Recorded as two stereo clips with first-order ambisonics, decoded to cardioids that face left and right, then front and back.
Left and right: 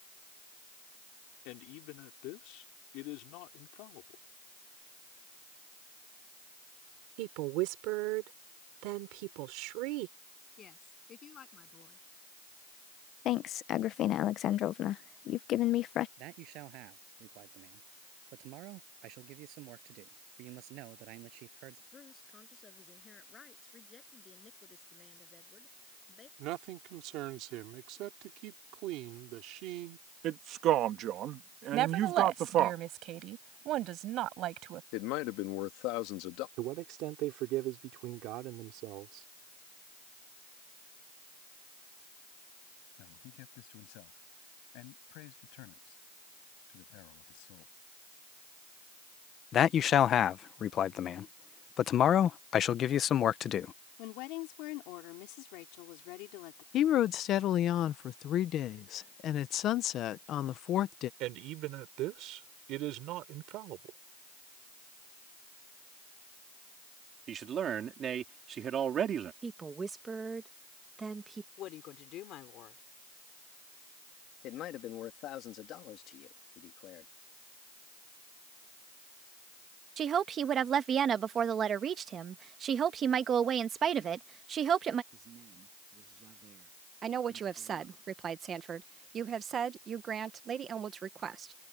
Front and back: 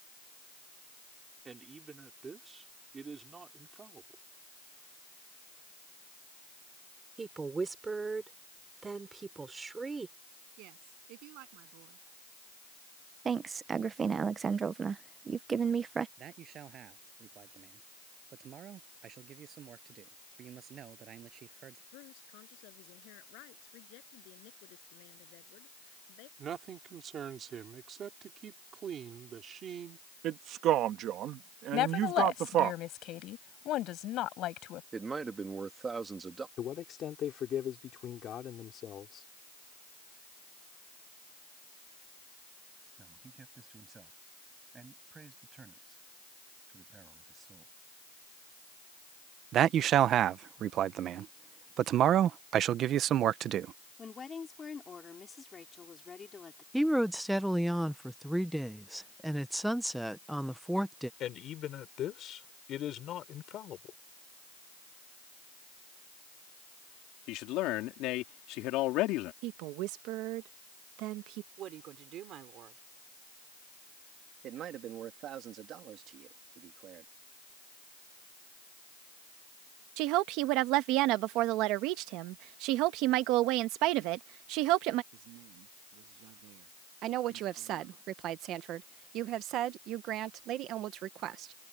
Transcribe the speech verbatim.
And even at this, it is not infallible. People whispered, then people shrieked. Yes, if you like my boy. Thanks, Agrafena Alexandrovna. You've given me fresh... That you shall have, replied the man. But tomorrow, I shall give you some work to do, for you must know that I am the chief herdsman. Bruce, conscious of his inherent rights, rejected the iniquitous demand of Edward. They... Nothing concerns him except to keep clean the sheen. It's gone, John, and you've got the farm. Dear Miss Katie, one does not like to... It might have been worth thousands of dollars. To what extent they forgive is between God and themselves. No, he kept this to himself, and praised the turnips, to the peril of his soul. That you shall have, replied the man. But tomorrow I shall give you some work to do. When weddings were in order, Missus Rachel was ready to let the... He rode steadily on for three days, and at sunset on the fourth day... And even at this, it is not infallible. He should learn, nay, she had already learned. People whispered, then people... What are you going to do, my lord? It might have been worth thousands of dollars to you, he declared. She hoped he would have left Vienna before the letter reached him. She hoped he might go away in spite of it. She hoped it might... His name was Javert. I know what you have said, replied Sandford. You have said you grant Lady Elmwood's request.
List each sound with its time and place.
1.4 s a man speaking: 110° left
7.2 s a woman speaking: 105° right
10.6 s a woman speaking: 150° left
13.2 s a woman speaking: 120° left
16.2 s a man speaking: 125° right
21.9 s a woman speaking: 20° left
26.4 s a man speaking: 120° right
30.2 s a man speaking: 135° right
31.7 s a woman speaking: 45° right
34.9 s a man speaking: 105° left
36.6 s a man speaking: 55° right
43.0 s a man speaking: 105° left
49.5 s a man speaking: 140° left
54.0 s a woman speaking: 75° left
56.7 s a woman speaking: 95° left
61.2 s a man speaking: 55° right
67.3 s a man speaking: 30° right
69.4 s a woman speaking: 165° right
71.6 s a woman speaking: 135° left
74.4 s a man speaking: 135° left
80.0 s a woman speaking: 150° right
85.1 s a man speaking: 150° right
87.0 s a woman speaking: 150° right